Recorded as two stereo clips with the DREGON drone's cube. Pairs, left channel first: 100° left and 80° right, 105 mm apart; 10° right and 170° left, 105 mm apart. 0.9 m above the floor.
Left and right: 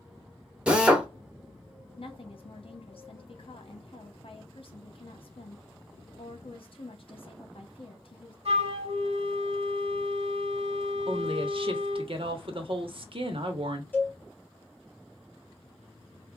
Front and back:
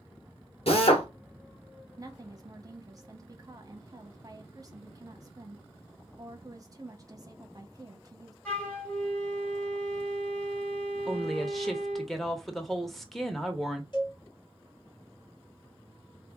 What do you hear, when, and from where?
0.7 s a drill: straight ahead, 1.2 m
2.0 s a woman speaking: 115° left, 1.0 m
8.4 s a flute: 90° right, 1.2 m
11.1 s a woman speaking: 100° right, 1.2 m
13.9 s a cowbell: 30° left, 2 m